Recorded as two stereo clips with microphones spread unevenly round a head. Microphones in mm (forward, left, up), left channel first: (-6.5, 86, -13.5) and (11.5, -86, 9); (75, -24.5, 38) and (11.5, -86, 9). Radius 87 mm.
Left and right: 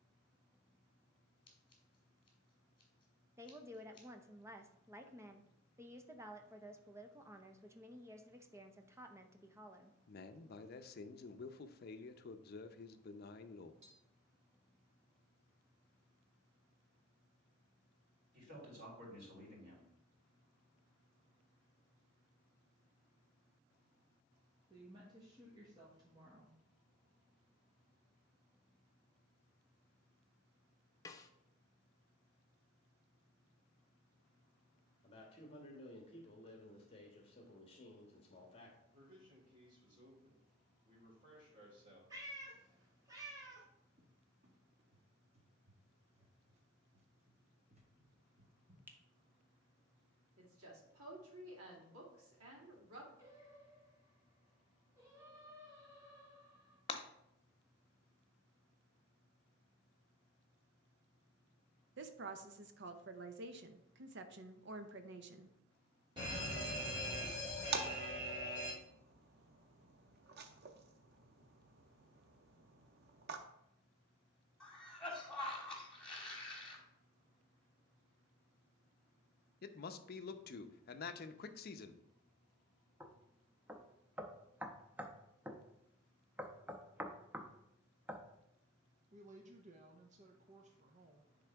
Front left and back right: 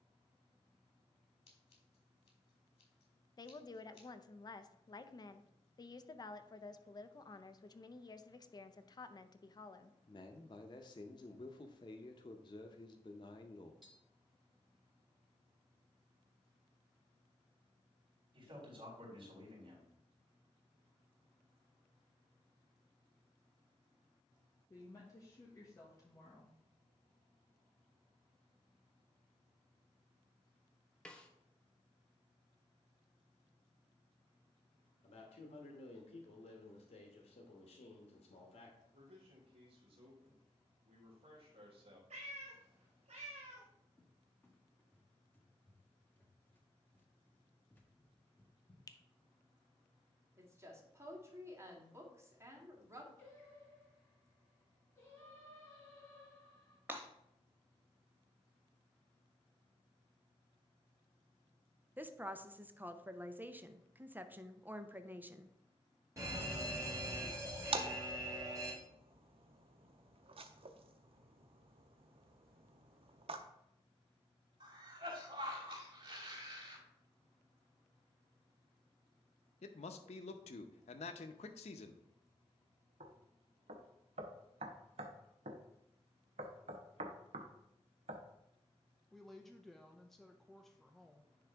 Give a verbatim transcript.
They will do it at once unless, like men, they use the ballot for those political honors which many years of experience have taught men to be hollow. Men, by their sins and willful failure to observe his benign law. He felt his awkwardness leaving him. So you meant to shoot yourself tomorrow. About two hundred million people live in the stage of simple machines and small factories. The provision case was opened. We refreshed ourselves. It's just poetry and books and rubbish. This process is called fertilization, conception, or impregnation. It must be looked to, and that in quick season. We laid you down and set a course for home.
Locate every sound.
1.5 s scissors: 30° left, 2 m
3.4 s a woman speaking: 5° right, 0.6 m
10.1 s a man speaking: 100° left, 0.5 m
13.8 s tapping: 40° right, 2 m
18.3 s a man speaking: 120° right, 3.5 m
24.7 s a woman speaking: 15° right, 1.4 m
31.1 s a snare drum: 145° left, 0.5 m
35.0 s a man speaking: 40° left, 1.1 m
38.8 s a man speaking: 135° right, 2.5 m
42.1 s a cat meowing: 150° right, 2.5 m
44.0 s a cupboard door: 30° right, 1.3 m
48.9 s a finger snap: straight ahead, 0.7 m
50.4 s a woman speaking: 80° right, 2.5 m
53.2 s singing: 10° right, 4 m
56.9 s breaking glass: 130° left, 0.7 m
62.0 s a woman speaking: 85° right, 0.6 m
66.2 s a fire alarm: 150° right, 2.5 m
67.7 s a splash: 110° right, 0.7 m
74.6 s a cough: straight behind, 1.9 m
79.6 s a man speaking: 70° left, 0.6 m
83.0 s knocking: 165° right, 0.6 m
89.1 s a woman speaking: 70° right, 0.6 m